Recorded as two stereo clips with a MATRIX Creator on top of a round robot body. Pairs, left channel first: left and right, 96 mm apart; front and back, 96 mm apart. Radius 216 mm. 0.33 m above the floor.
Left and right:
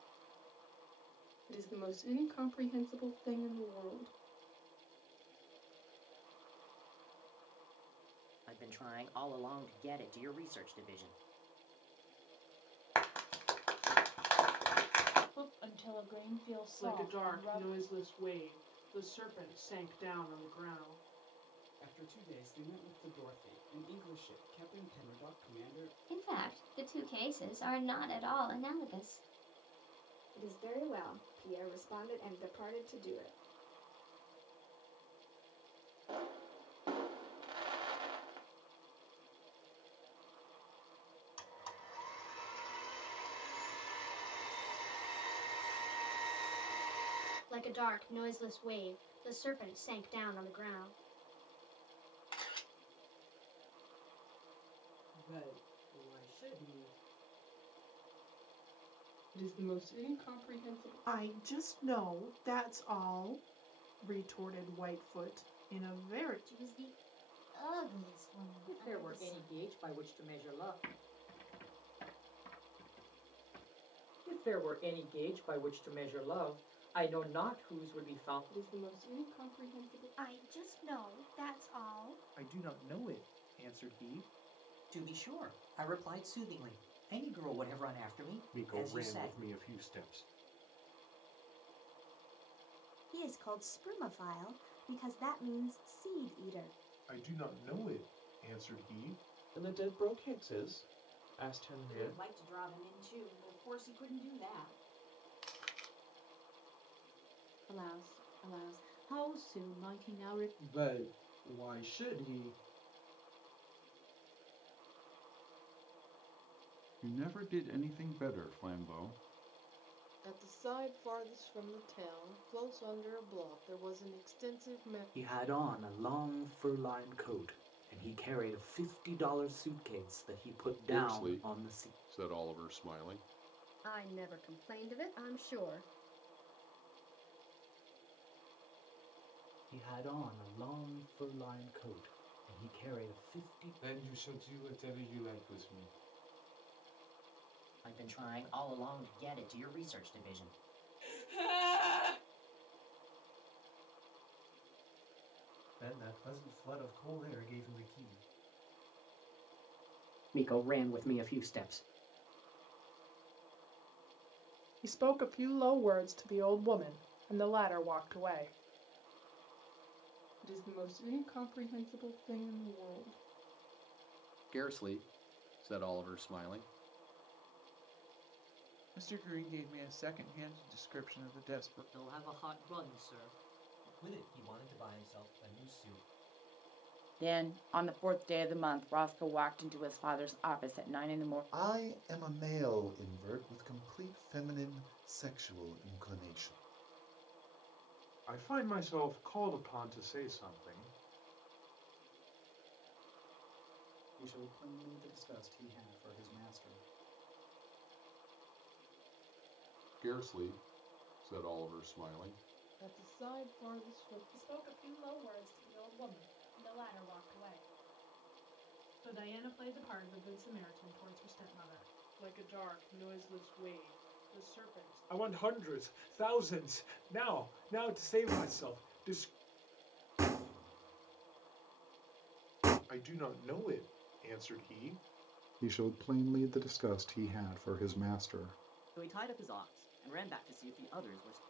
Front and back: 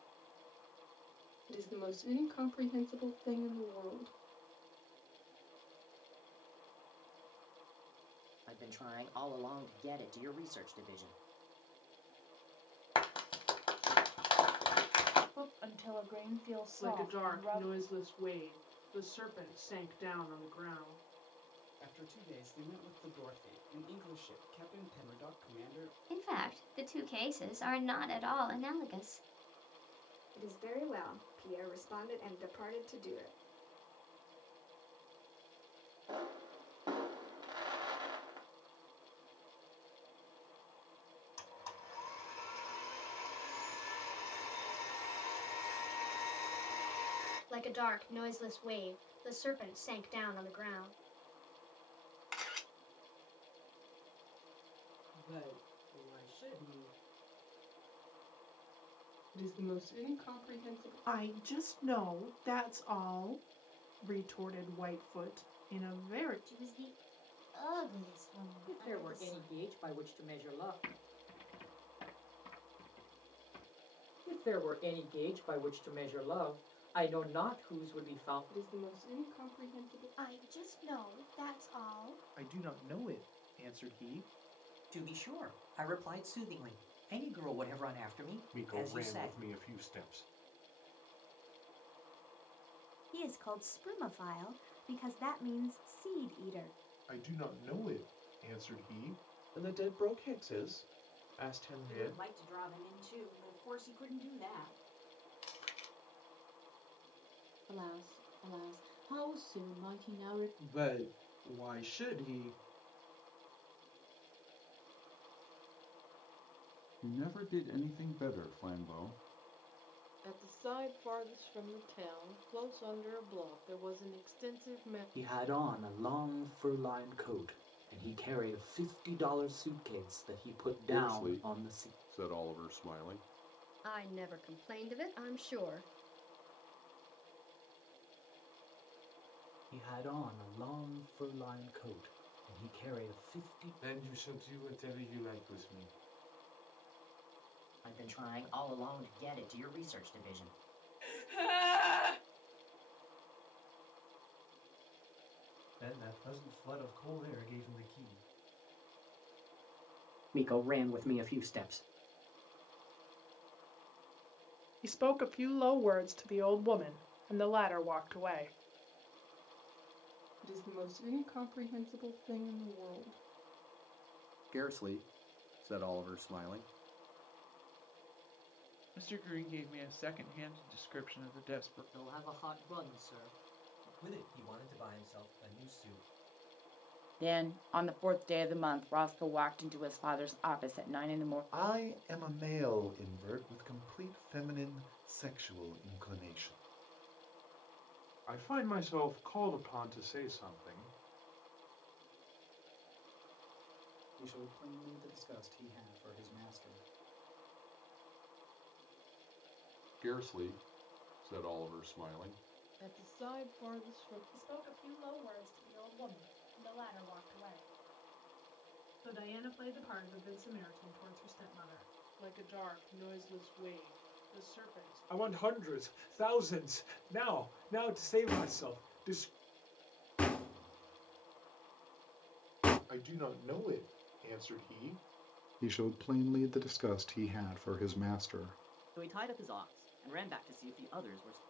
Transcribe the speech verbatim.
It is the most incomprehensible thing in the world. I've been trying all along to get it to your research division. Up until a grain feels soft. Like a dark, noiseless wave, the serpent sank down on the ground. After two days, they met with the Dorothy, an English ship, Captain Pemerdock, commander. In fact, the two cases are not at all analogous. It is very well, Pierre responded and departed to do it. Like a dark, noiseless wave, the serpent sank down on the ground. But why should he? It is the most incomprehensible... I just know, that's all, retorted Whitefoot in a very... She was the ugliest woman. If there were any gauge by which to measure love... If there were any gauge by which to measure love, I know not whose would be found. It is the most incomprehensible... I just know, that's all. I do not know it, answered he. To be sure, I replied soothingly. Any girl would have run after me, Miko as ran you say. with me a few steps. He is called spermophile because that means seed eater. I do not know it, answered he. And the dead broke Hicks's? Asked Henriette. I would like to draw them in too, but of course he couldn't do that. Alas, alas, how soon might he now re- But why should he? You never did anything better, Flambeau. At the side farthest from the town, close under a bluff, there was an extensive me- He had on a long fur-lined coat, and he carried a fifty dollar suitcase that he put down Fiercely, on the seat, said Oliver, smiling. I never complained of it, I'm sure. He had on a long fur-lined coat, and he carried a fifty... And you shall do whatever you like with me. I've been trying all along to get it to your research division. Then that pleasant flood of cold air gave him the key. Miko ran with me a few steps. He spoke a few low words to the old woman, and the latter walked away. It is the most incomprehensible thing in the world. Scarcely, said Oliver, smiling. Mister Green gave me a second-hand description of the desperate... He'll have a hot run, sir. With it, he wanted to buy himself a new suit. Then, on the fourth day of the month, Roscoe walked into his father's office at nine in the morning. I am a male invert with complete feminine sexual inclination. I find myself called upon to say something. He showed plainly the disgust he had for his master. Scarcely, said Oliver, smiling. At the side farthest from... He spoke a few low words to the old woman, and the latter walked away. So Diana played the part of a good Samaritan towards her stepmother. Like a dark, noiseless wave, the serpent... I want hundreds, thousands, now, now to save myself. Dis- I do not know it, answered he. He showed plainly the disgust he had for his master. So he tied up his ox and ran back to see if the others were...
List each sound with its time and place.
1.5 s a woman speaking: 35° left, 2 m
8.5 s a man speaking: 150° right, 1.1 m
12.9 s a clap: 20° left, 1.5 m
15.4 s a woman speaking: 120° left, 1.4 m
16.8 s a woman speaking: 65° left, 2.5 m
21.8 s a man speaking: 65° left, 2.0 m
26.1 s a woman speaking: 95° left, 1.7 m
30.4 s a woman speaking: 60° left, 2.5 m
36.1 s a pop: 135° right, 0.5 m
41.4 s a blender: 55° left, 3 m
47.5 s a woman speaking: 60° left, 2.5 m
52.3 s a camera shutter: 90° left, 1.9 m
55.1 s a woman speaking: 35° left, 3 m
59.3 s a woman speaking: 55° left, 3 m
61.1 s a woman speaking: 55° left, 1.7 m
66.5 s a woman speaking: 55° left, 3 m
68.7 s a woman speaking: 50° left, 1.9 m
70.8 s typing on a keyboard: 25° left, 3 m
74.3 s a woman speaking: 40° left, 1.7 m
78.5 s a woman speaking: 60° left, 1.9 m
80.2 s a woman speaking: 15° left, 1.6 m
82.4 s a man speaking: 120° left, 0.9 m
84.9 s a man speaking: 125° right, 1.7 m
88.5 s a man speaking: 55° left, 3 m
93.1 s a woman speaking: 60° left, 1.2 m
97.1 s a man speaking: 40° left, 3 m
99.5 s a woman speaking: 55° left, 2.5 m
101.9 s a woman speaking: 65° left, 3 m
105.4 s chewing: straight ahead, 0.7 m
107.7 s a woman speaking: 165° left, 1.2 m
110.6 s a woman speaking: 80° left, 2 m
117.0 s a man speaking: 10° right, 1.1 m
120.2 s a woman speaking: 125° right, 1.1 m
125.2 s a man speaking: 150° right, 1.3 m
130.9 s a man speaking: 10° right, 0.9 m
133.8 s a woman speaking: 105° left, 1.1 m
139.7 s a man speaking: 50° left, 2.5 m
143.8 s a man speaking: 65° left, 2.5 m
147.8 s a man speaking: 55° left, 3.5 m
151.0 s a gasp: 75° left, 1.4 m
155.8 s a man speaking: 35° left, 3.5 m
160.3 s a man speaking: 130° left, 1.1 m
164.8 s a woman speaking: 100° right, 1.0 m
170.4 s a woman speaking: 140° left, 1.8 m
174.5 s a man speaking: 160° left, 1.0 m
179.0 s a woman speaking: 60° right, 0.9 m
181.9 s a man speaking: 10° right, 1.6 m
184.0 s a man speaking: 55° left, 3.5 m
187.2 s a woman speaking: 135° right, 0.9 m
191.5 s a man speaking: 120° right, 1.1 m
198.3 s a man speaking: 50° left, 1.7 m
204.2 s a man speaking: 135° right, 1.6 m
210.0 s a man speaking: 115° right, 1.5 m
212.8 s a woman speaking: 80° left, 1.0 m
214.3 s a woman speaking: 50° left, 3.5 m
219.0 s a woman speaking: 55° left, 3.5 m
222.2 s a woman speaking: 30° left, 3.5 m
225.1 s a man speaking: 40° left, 1.6 m
228.3 s knocking: 70° right, 0.7 m
232.9 s a man speaking: 175° left, 1.6 m
235.6 s a man speaking: 100° right, 0.9 m
239.0 s a man speaking: 130° left, 1.0 m